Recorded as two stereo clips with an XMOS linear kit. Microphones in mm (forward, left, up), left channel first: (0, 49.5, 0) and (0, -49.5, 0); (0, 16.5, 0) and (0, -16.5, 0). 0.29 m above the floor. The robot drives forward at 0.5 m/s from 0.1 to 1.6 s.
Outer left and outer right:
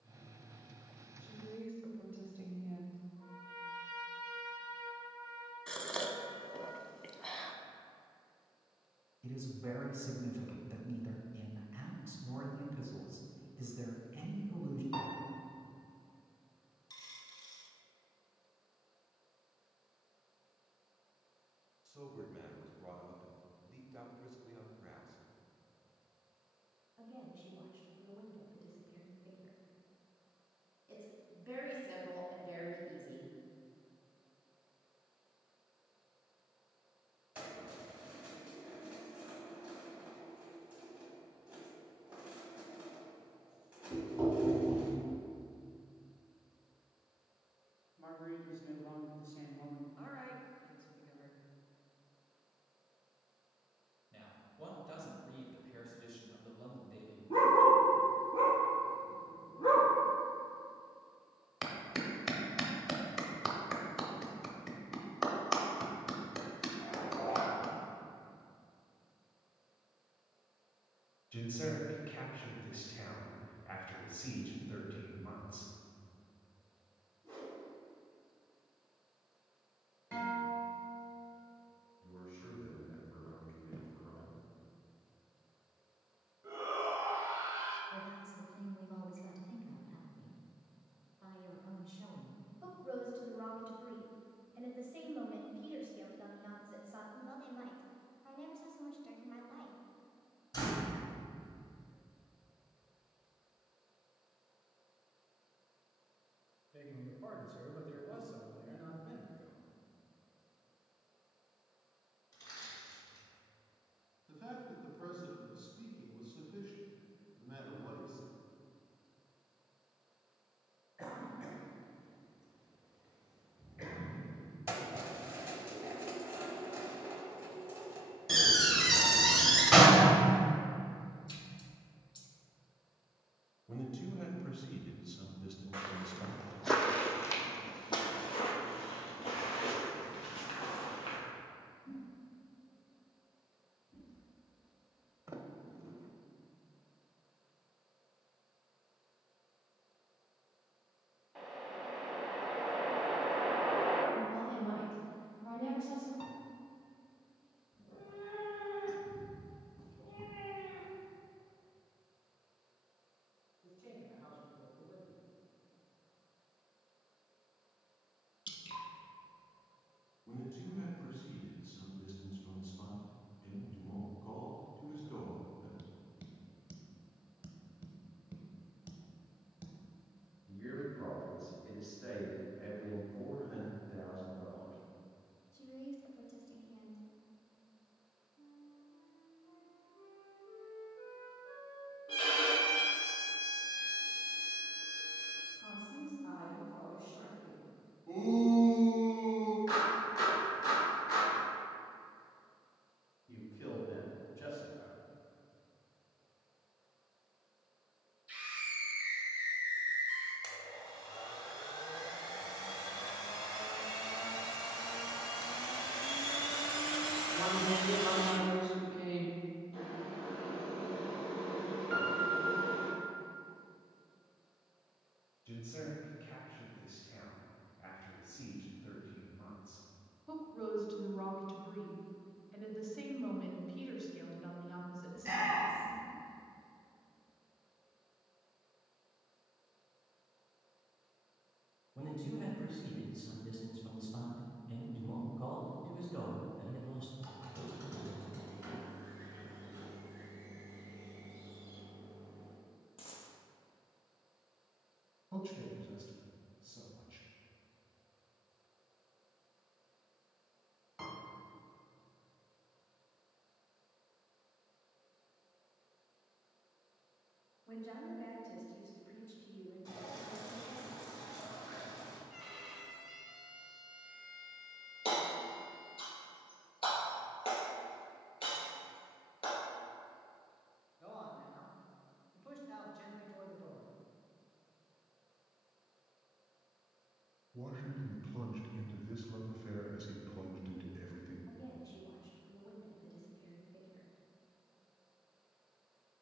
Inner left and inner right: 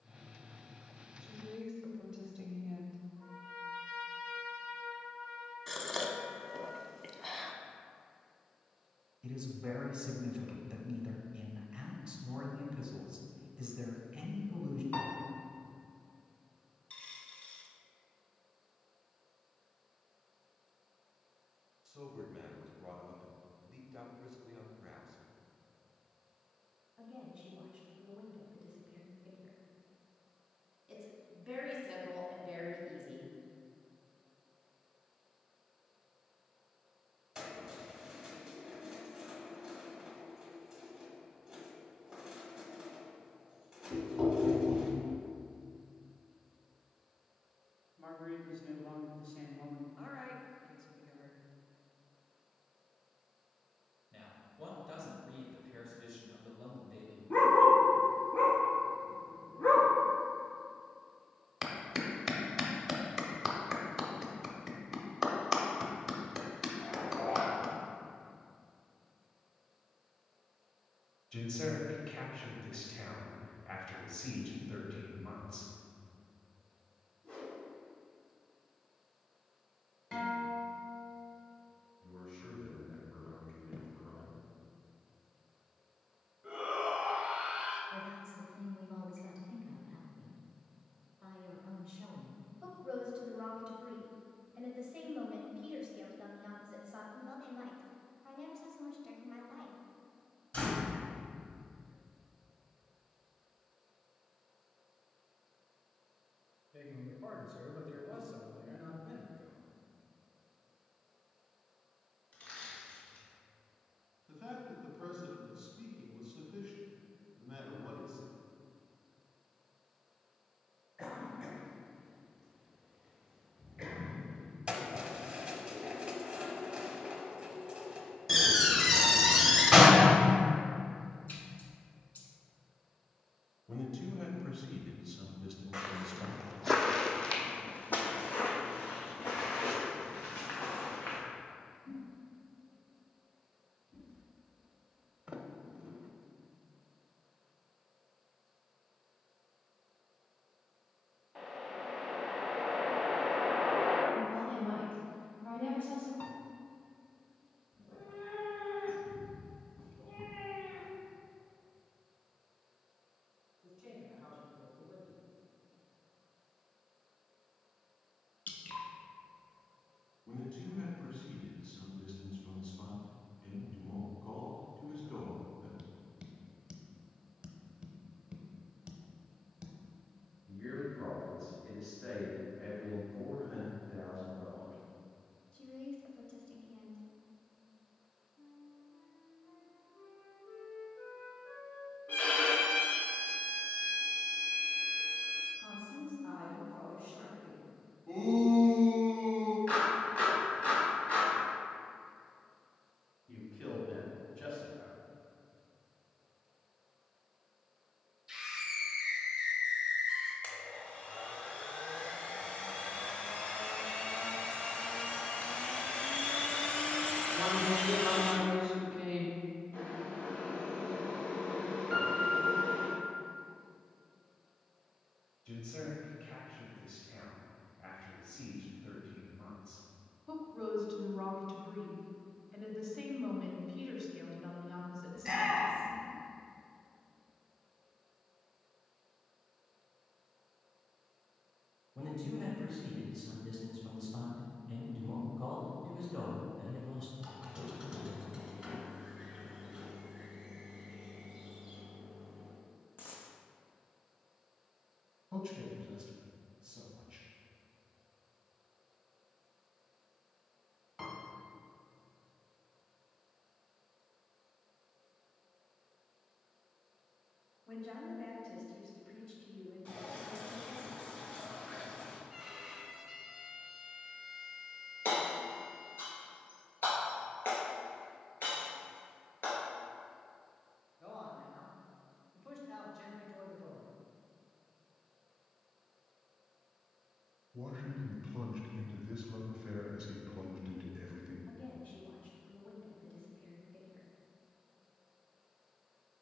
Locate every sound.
1.2 s a woman speaking: 25° right (ahead or behind), 0.9 m; by 3.0 s 20° right (ahead or behind), 1.0 m
3.2 s a trumpet: 50° left (ahead or behind), 1.9 m
5.7 s a gasp: 10° left (ahead or behind), 0.5 m
9.2 s a man speaking: 25° right (ahead or behind), 1.0 m
14.9 s a piano: 65° left (ahead or behind), 0.8 m
16.9 s a dropped coin: 40° left (ahead or behind), 0.6 m
21.9 s a man speaking: 5° right (ahead or behind), 1.1 m
27.0 s a woman speaking: 20° right (ahead or behind), 1.3 m
30.9 s a woman speaking: 20° right (ahead or behind), 1.8 m
37.4 s keys jangling: 15° right (ahead or behind), 1.6 m
43.9 s knocking: 15° right (ahead or behind), 1.0 m
48.0 s a man speaking: 30° left (ahead or behind), 1.3 m
50.0 s a woman speaking: 15° left (ahead or behind), 0.9 m
54.1 s a man speaking: 5° left (ahead or behind), 1.4 m
57.3 s a dog barking: 65° left (ahead or behind), 1.4 m
61.6 s a clap: centre (ahead or behind), 0.7 m
66.8 s a zipper: 40° left (ahead or behind), 1.8 m
71.3 s a man speaking: 20° left (ahead or behind), 1.2 m
77.2 s a whoosh: 25° left (ahead or behind), 2 m
80.1 s a guitar: 20° left (ahead or behind), 2 m
82.0 s a man speaking: 20° left (ahead or behind), 1.9 m
83.7 s a thud: 25° right (ahead or behind), 1.1 m
86.4 s a shout: 30° right (ahead or behind), 1.1 m
87.9 s a woman speaking: centre (ahead or behind), 0.9 m
92.6 s a woman speaking: 20° right (ahead or behind), 0.9 m
97.1 s a woman speaking: 10° left (ahead or behind), 1.0 m
100.5 s a door slam: 40° left (ahead or behind), 1.4 m
106.7 s a man speaking: 5° right (ahead or behind), 1.1 m
112.3 s crushing: 40° left (ahead or behind), 1.7 m
114.3 s a man speaking: 10° right (ahead or behind), 1.5 m
121.0 s a cough: 10° right (ahead or behind), 2 m
124.7 s keys jangling: 25° right (ahead or behind), 0.9 m
128.3 s a door slam: centre (ahead or behind), 0.8 m
131.3 s a splash: 55° left (ahead or behind), 0.9 m
133.7 s a man speaking: 5° left (ahead or behind), 1.0 m
135.7 s footsteps: 20° right (ahead or behind), 1.1 m; by 141.2 s 80° left, 2.5 m
141.8 s a whoosh: 35° left (ahead or behind), 2 m
145.3 s a sliding door: 30° right (ahead or behind), 0.5 m
151.3 s a whoosh: centre (ahead or behind), 0.9 m
154.2 s a woman speaking: 45° left (ahead or behind), 1.2 m
156.2 s a piano: 80° left, 0.6 m
157.7 s a cat meowing: 50° left (ahead or behind), 1.2 m
163.6 s a man speaking: 15° right (ahead or behind), 2 m
168.5 s dripping: 60° left (ahead or behind), 0.8 m
170.3 s a man speaking: 25° left (ahead or behind), 1.9 m
175.8 s tapping: 25° right (ahead or behind), 0.6 m
180.5 s a man speaking: centre (ahead or behind), 2 m
185.5 s a woman speaking: 30° left (ahead or behind), 1.1 m
188.4 s a flute: 70° left (ahead or behind), 1.3 m
192.1 s a violin: 65° left (ahead or behind), 2 m
195.6 s a woman speaking: 50° left (ahead or behind), 2 m
198.1 s a shout: 25° left (ahead or behind), 1.6 m
199.7 s a clap: 40° left (ahead or behind), 1.8 m
203.3 s a man speaking: 30° left (ahead or behind), 1.7 m
208.3 s a scream: 15° right (ahead or behind), 1.2 m
210.4 s a blender: 45° left (ahead or behind), 1.0 m
217.3 s a woman speaking: 15° right (ahead or behind), 1.8 m
219.7 s boiling: 85° left, 1.8 m
221.9 s a piano: centre (ahead or behind), 1.8 m
225.4 s a man speaking: 25° left (ahead or behind), 1.1 m
230.3 s a woman speaking: centre (ahead or behind), 1.2 m
235.2 s a shout: 20° right (ahead or behind), 2 m
241.9 s a man speaking: 10° left (ahead or behind), 1.2 m
247.2 s a squeak: 20° right (ahead or behind), 2.0 m
253.0 s a dropped coin: 75° left (ahead or behind), 1.0 m
255.3 s a man speaking: 20° right (ahead or behind), 1.4 m
261.0 s a piano: 5° right (ahead or behind), 1.7 m
267.7 s a woman speaking: 25° left (ahead or behind), 1.5 m
269.9 s dripping: 40° left (ahead or behind), 1.4 m
272.3 s a violin: 5° right (ahead or behind), 0.9 m
275.1 s hammering: 75° left (ahead or behind), 2.0 m
281.0 s a man speaking: 5° left (ahead or behind), 0.9 m
287.5 s a man speaking: 5° right (ahead or behind), 1.0 m
291.5 s a woman speaking: 40° left (ahead or behind), 1.7 m